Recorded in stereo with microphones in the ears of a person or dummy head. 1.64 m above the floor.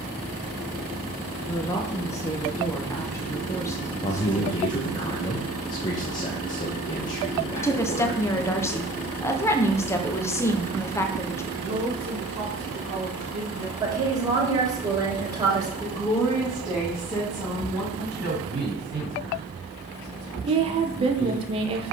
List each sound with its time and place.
1.5 s a woman speaking: 15° left (ahead or behind), 1.0 m
4.0 s a man speaking: 25° left (ahead or behind), 1.1 m
7.6 s a woman speaking: 15° left (ahead or behind), 1.1 m
11.5 s a man speaking: 45° right (ahead or behind), 3 m
13.8 s a woman speaking: 20° right (ahead or behind), 3 m
15.8 s a woman speaking: 15° left (ahead or behind), 2.5 m
17.9 s a man speaking: 60° right (ahead or behind), 4.5 m
20.5 s a woman speaking: 30° right (ahead or behind), 1.0 m